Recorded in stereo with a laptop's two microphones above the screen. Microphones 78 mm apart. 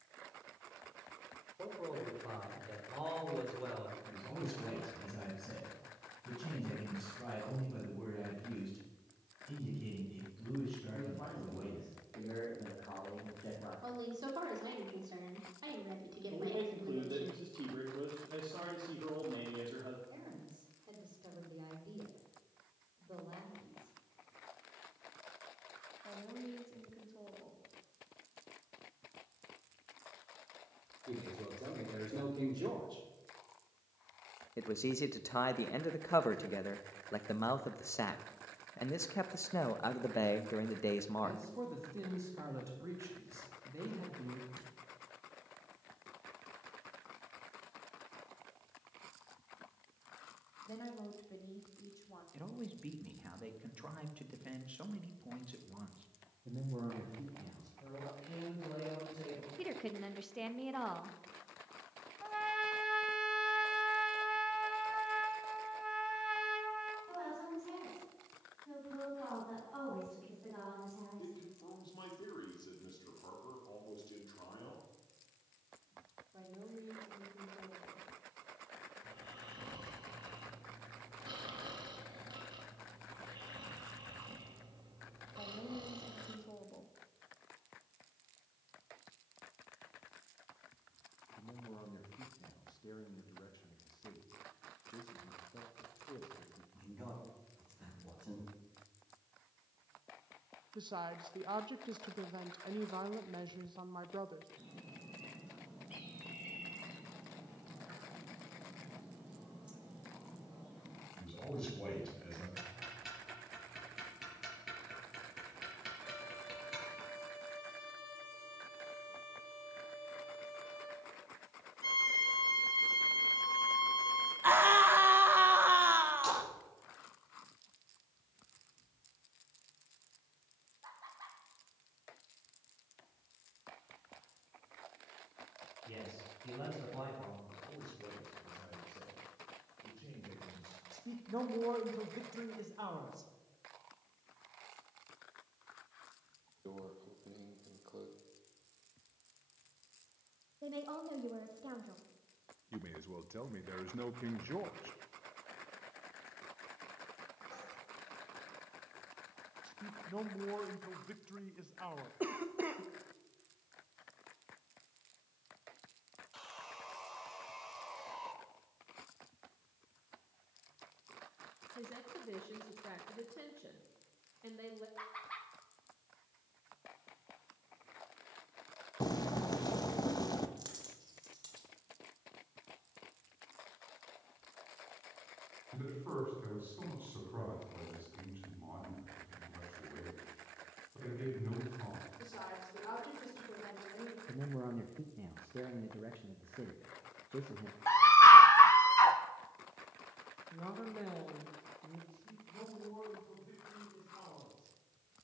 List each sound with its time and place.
1.6 s a man speaking: 15° right (ahead or behind), 3.5 m
4.1 s a man speaking: centre (ahead or behind), 6.5 m
10.9 s a man speaking: 50° left (ahead or behind), 2.5 m
13.8 s a woman speaking: 60° right (ahead or behind), 2.5 m
16.3 s a man speaking: 75° right (ahead or behind), 1.8 m
20.1 s a woman speaking: 70° right (ahead or behind), 2 m
26.0 s a woman speaking: 5° right (ahead or behind), 1.9 m
31.1 s a man speaking: 65° right (ahead or behind), 2.5 m
34.6 s a man speaking: 40° left (ahead or behind), 0.6 m
41.2 s a man speaking: 40° right (ahead or behind), 1.9 m
44.6 s a dropped coin: 60° left (ahead or behind), 1.0 m
50.7 s a woman speaking: 45° left (ahead or behind), 1.7 m
52.3 s a man speaking: 15° right (ahead or behind), 1.4 m
56.5 s a man speaking: 55° right (ahead or behind), 2.0 m
57.8 s a man speaking: 50° left (ahead or behind), 4 m
59.6 s a woman speaking: 5° right (ahead or behind), 0.6 m
62.2 s a trumpet: 10° right (ahead or behind), 0.8 m
67.1 s a woman speaking: centre (ahead or behind), 6.5 m
71.2 s a man speaking: 65° left (ahead or behind), 2.5 m
76.3 s a woman speaking: 50° right (ahead or behind), 2.5 m
79.0 s snoring: 75° right (ahead or behind), 1.3 m
85.4 s a woman speaking: 50° left (ahead or behind), 1.3 m
91.4 s a man speaking: 60° left (ahead or behind), 1.3 m
96.7 s a man speaking: 10° right (ahead or behind), 6 m
100.8 s a woman speaking: 70° right (ahead or behind), 0.6 m
104.6 s a bird: 15° right (ahead or behind), 5.5 m
111.2 s a man speaking: 10° left (ahead or behind), 4 m
112.6 s ticking: 5° right (ahead or behind), 5.5 m
116.0 s a violin: 10° right (ahead or behind), 4 m
121.8 s a violin: 60° left (ahead or behind), 1.6 m
124.4 s a scream: 25° right (ahead or behind), 0.7 m
126.2 s a splash: 10° left (ahead or behind), 7.5 m
130.8 s laughter: 55° right (ahead or behind), 2 m
135.9 s a man speaking: 30° right (ahead or behind), 5.5 m
137.4 s a man speaking: 40° right (ahead or behind), 3 m
140.9 s a man speaking: 50° right (ahead or behind), 1.5 m
146.7 s a microwave: 60° right (ahead or behind), 0.8 m
150.6 s a woman speaking: 65° right (ahead or behind), 1.3 m
152.7 s a man speaking: 35° right (ahead or behind), 0.6 m
157.5 s keys jangling: 45° left (ahead or behind), 4 m
159.7 s a man speaking: 15° right (ahead or behind), 0.8 m
162.2 s a cough: 20° right (ahead or behind), 0.9 m
166.3 s sawing: 5° right (ahead or behind), 0.8 m
171.8 s a woman speaking: 30° right (ahead or behind), 0.8 m
175.0 s laughter: 15° left (ahead or behind), 1.4 m
179.0 s boiling: 55° left (ahead or behind), 0.5 m
180.6 s a dropped coin: 65° right (ahead or behind), 1.4 m
185.7 s a man speaking: 25° right (ahead or behind), 3.5 m
192.2 s a woman speaking: 55° left (ahead or behind), 3.5 m
194.3 s a man speaking: 30° right (ahead or behind), 0.8 m
197.9 s a scream: 35° left (ahead or behind), 0.6 m
200.5 s a woman speaking: 5° right (ahead or behind), 1.1 m
202.1 s a man speaking: 25° left (ahead or behind), 3.5 m